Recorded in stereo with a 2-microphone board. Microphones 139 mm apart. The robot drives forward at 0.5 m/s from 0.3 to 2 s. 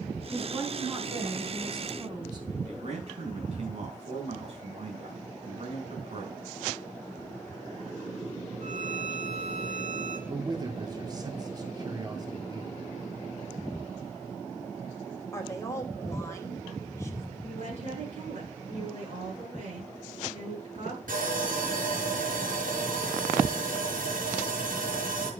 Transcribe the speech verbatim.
His wife is not dead, she is closed. A grand tournament came off four miles from Wyandotte, and Graham took part. Or withered as her senses of curiosity lead. Are they all blind? We went ahead and killed it, nearly all the way. And up.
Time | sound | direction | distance
0.3 | a woman speaking | 25° right (ahead or behind) | 4.5 m
2.7 | a man speaking | 50° right (ahead or behind) | 5.5 m
8.6 | a violin | 60° right (ahead or behind) | 4 m
10.3 | a man speaking | 30° right (ahead or behind) | 1.9 m
15.3 | a woman speaking | 20° left (ahead or behind) | 3 m
17.4 | a woman speaking | 55° right (ahead or behind) | 7.5 m
21.1 | sawing | 80° right | 7.5 m